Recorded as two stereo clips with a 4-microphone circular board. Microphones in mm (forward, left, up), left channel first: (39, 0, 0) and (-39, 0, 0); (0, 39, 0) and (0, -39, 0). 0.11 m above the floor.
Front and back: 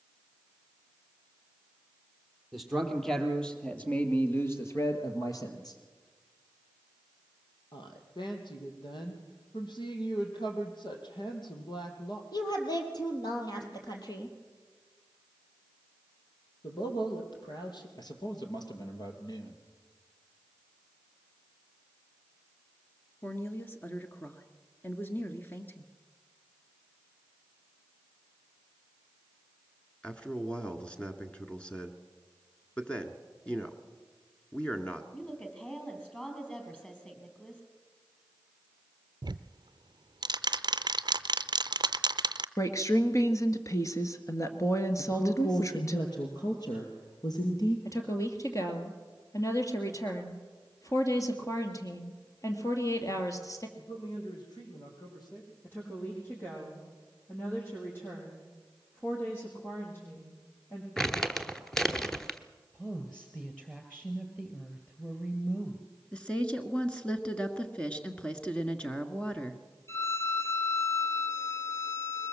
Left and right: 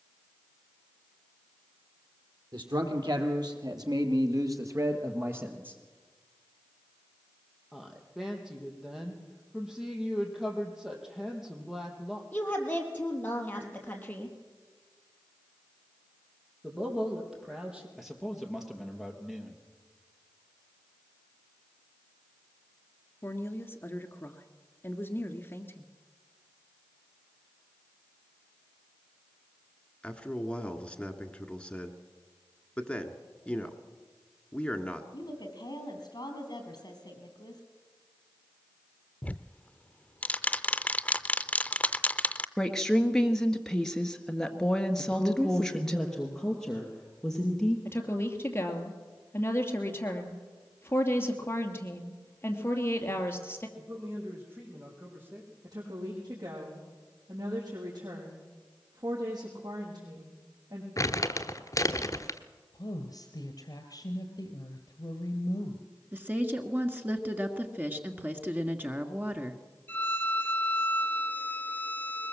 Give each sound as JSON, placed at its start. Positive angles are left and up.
{"t": 2.5, "sound": "a man speaking", "azimuth_deg": -95, "distance_m": 3.0}
{"t": 7.7, "sound": "a woman speaking", "azimuth_deg": -5, "distance_m": 4.0}
{"t": 12.3, "sound": "a woman speaking", "azimuth_deg": 25, "distance_m": 3.5}
{"t": 16.6, "sound": "a man speaking", "azimuth_deg": -10, "distance_m": 4.0}
{"t": 18.0, "sound": "a man speaking", "azimuth_deg": -5, "distance_m": 2.5}
{"t": 23.2, "sound": "a woman speaking", "azimuth_deg": 50, "distance_m": 1.5}
{"t": 30.0, "sound": "a man speaking", "azimuth_deg": 40, "distance_m": 1.4}
{"t": 35.1, "sound": "a woman speaking", "azimuth_deg": 75, "distance_m": 4.0}
{"t": 39.2, "sound": "ticking", "azimuth_deg": 160, "distance_m": 0.5}
{"t": 42.6, "sound": "a woman speaking", "azimuth_deg": 10, "distance_m": 1.6}
{"t": 45.0, "sound": "a woman speaking", "azimuth_deg": 10, "distance_m": 2.5}
{"t": 47.9, "sound": "a woman speaking", "azimuth_deg": 35, "distance_m": 2.5}
{"t": 53.8, "sound": "a man speaking", "azimuth_deg": -30, "distance_m": 5.5}
{"t": 55.6, "sound": "a woman speaking", "azimuth_deg": -60, "distance_m": 5.0}
{"t": 61.0, "sound": "crumpling", "azimuth_deg": 80, "distance_m": 1.1}
{"t": 62.7, "sound": "a woman speaking", "azimuth_deg": 80, "distance_m": 1.8}
{"t": 66.1, "sound": "a woman speaking", "azimuth_deg": -60, "distance_m": 1.5}
{"t": 69.9, "sound": "a violin", "azimuth_deg": 35, "distance_m": 0.7}